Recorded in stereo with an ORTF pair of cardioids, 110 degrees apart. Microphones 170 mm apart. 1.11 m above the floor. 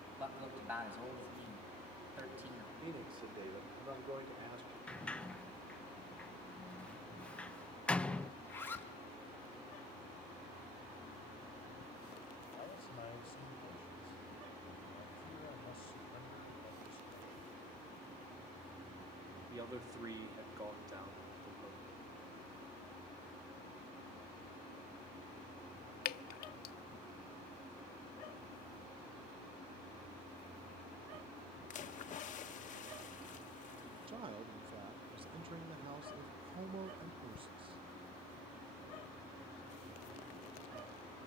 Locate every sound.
0.2 s a man speaking: 10° right, 8.5 m
2.8 s a man speaking: 30° right, 4.5 m
4.9 s a sliding door: 5° left, 0.6 m
8.4 s a zipper: 10° left, 2.5 m
12.6 s a man speaking: 35° left, 6.5 m
19.5 s a man speaking: 20° right, 2.5 m
26.1 s dripping: 65° left, 0.8 m
31.7 s a splash: 50° left, 0.9 m
34.1 s a man speaking: 30° right, 1.0 m